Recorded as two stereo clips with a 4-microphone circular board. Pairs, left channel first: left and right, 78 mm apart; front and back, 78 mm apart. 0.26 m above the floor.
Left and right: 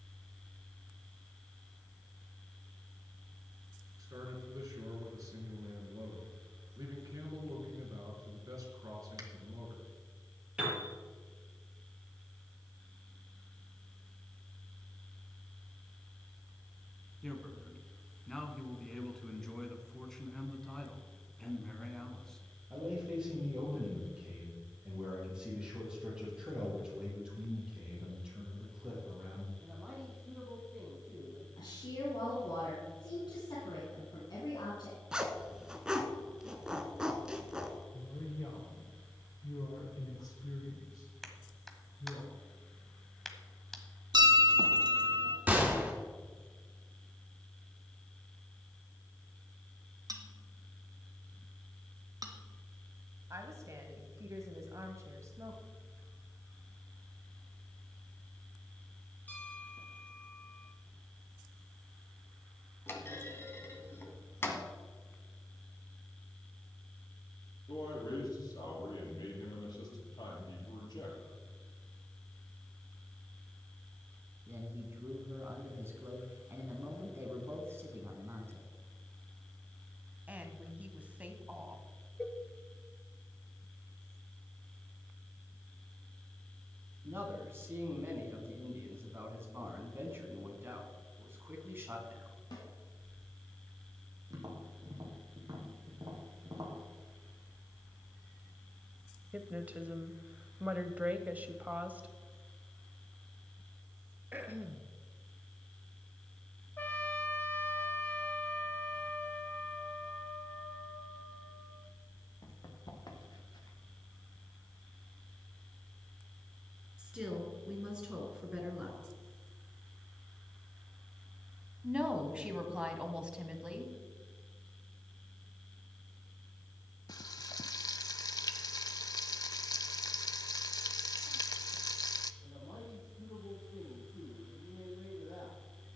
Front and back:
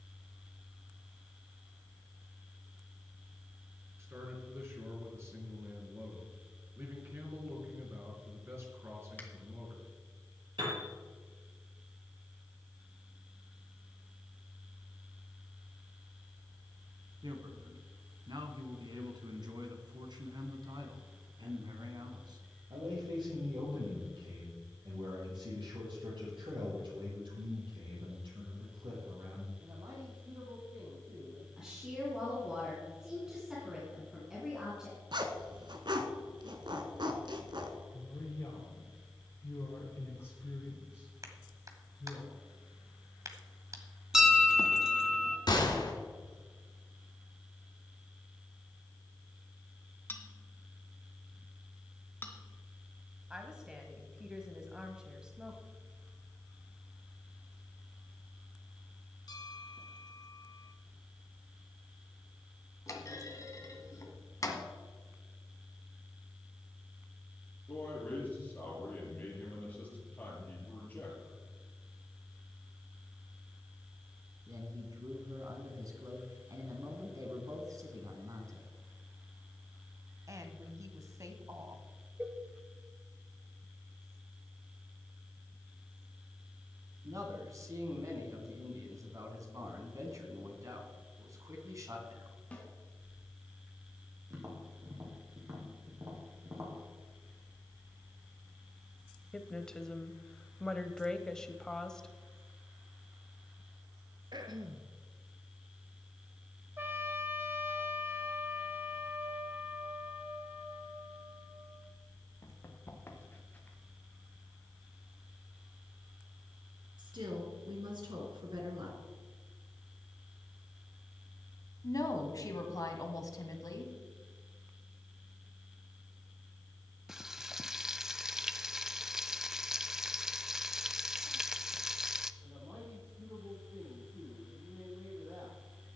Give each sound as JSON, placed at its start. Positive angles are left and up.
{"t": 4.0, "sound": "a man speaking", "azimuth_deg": -130, "distance_m": 3.5}
{"t": 9.2, "sound": "a finger snap", "azimuth_deg": -65, "distance_m": 2.0}
{"t": 10.6, "sound": "a piano", "azimuth_deg": -170, "distance_m": 6.0}
{"t": 17.2, "sound": "a man speaking", "azimuth_deg": 170, "distance_m": 2.0}
{"t": 22.7, "sound": "a man speaking", "azimuth_deg": -170, "distance_m": 6.5}
{"t": 29.6, "sound": "a man speaking", "azimuth_deg": -170, "distance_m": 2.5}
{"t": 31.6, "sound": "a woman speaking", "azimuth_deg": 95, "distance_m": 3.0}
{"t": 35.1, "sound": "a zipper", "azimuth_deg": -170, "distance_m": 1.3}
{"t": 37.9, "sound": "a woman speaking", "azimuth_deg": 60, "distance_m": 6.0}
{"t": 41.2, "sound": "a clap", "azimuth_deg": 175, "distance_m": 1.4}
{"t": 44.1, "sound": "a bell", "azimuth_deg": -100, "distance_m": 1.4}
{"t": 45.5, "sound": "a gunshot", "azimuth_deg": -20, "distance_m": 2.5}
{"t": 50.1, "sound": "a bell", "azimuth_deg": -60, "distance_m": 2.0}
{"t": 53.3, "sound": "a woman speaking", "azimuth_deg": -105, "distance_m": 1.3}
{"t": 59.3, "sound": "a bell", "azimuth_deg": 20, "distance_m": 2.5}
{"t": 62.9, "sound": "a clunk", "azimuth_deg": 35, "distance_m": 2.0}
{"t": 67.7, "sound": "a man speaking", "azimuth_deg": 65, "distance_m": 6.5}
{"t": 74.5, "sound": "a man speaking", "azimuth_deg": -145, "distance_m": 2.0}
{"t": 80.3, "sound": "a woman speaking", "azimuth_deg": -155, "distance_m": 1.5}
{"t": 82.2, "sound": "a cowbell", "azimuth_deg": 155, "distance_m": 1.0}
{"t": 87.0, "sound": "a man speaking", "azimuth_deg": -145, "distance_m": 2.5}
{"t": 92.5, "sound": "a snare drum", "azimuth_deg": 70, "distance_m": 2.5}
{"t": 94.3, "sound": "tapping", "azimuth_deg": -130, "distance_m": 3.0}
{"t": 99.3, "sound": "a woman speaking", "azimuth_deg": -70, "distance_m": 0.9}
{"t": 104.3, "sound": "throat clearing", "azimuth_deg": -155, "distance_m": 1.1}
{"t": 106.8, "sound": "a trumpet", "azimuth_deg": 135, "distance_m": 1.1}
{"t": 112.4, "sound": "running footsteps", "azimuth_deg": 50, "distance_m": 2.5}
{"t": 117.0, "sound": "a woman speaking", "azimuth_deg": -170, "distance_m": 3.5}
{"t": 121.8, "sound": "a woman speaking", "azimuth_deg": -20, "distance_m": 1.8}
{"t": 127.1, "sound": "frying", "azimuth_deg": 95, "distance_m": 0.5}
{"t": 132.4, "sound": "a man speaking", "azimuth_deg": 120, "distance_m": 6.0}